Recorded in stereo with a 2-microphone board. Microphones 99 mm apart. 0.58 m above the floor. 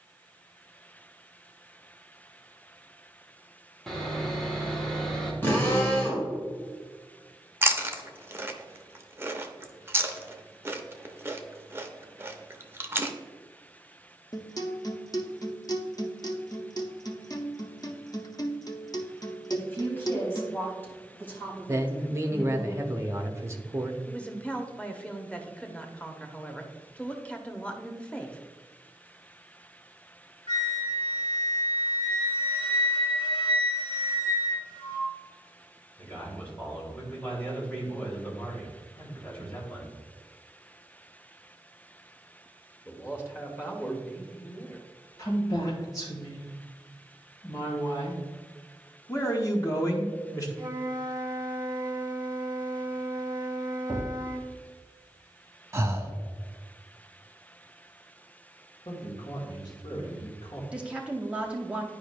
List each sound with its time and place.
3.9 s sawing: 5° left (ahead or behind), 1.6 m
5.4 s a drill: 20° left (ahead or behind), 1.8 m
7.6 s chewing: 25° right (ahead or behind), 0.7 m
14.3 s a guitar: 40° left (ahead or behind), 0.7 m
19.5 s a woman speaking: 20° left (ahead or behind), 3 m
21.7 s a man speaking: 30° right (ahead or behind), 0.8 m
24.1 s a woman speaking: 10° left (ahead or behind), 0.9 m
30.5 s a flute: 55° left (ahead or behind), 3.5 m
36.0 s a man speaking: 15° left (ahead or behind), 3 m
42.9 s a man speaking: 25° left (ahead or behind), 1.2 m
45.2 s a woman speaking: 40° left (ahead or behind), 2.5 m
49.1 s a man speaking: 35° left (ahead or behind), 1.3 m
50.6 s a flute: 35° right (ahead or behind), 0.8 m
53.9 s a thud: 5° left (ahead or behind), 2 m
55.7 s breathing: 30° right (ahead or behind), 0.8 m
58.9 s a man speaking: 55° left (ahead or behind), 1.6 m
60.7 s a woman speaking: 10° right (ahead or behind), 0.8 m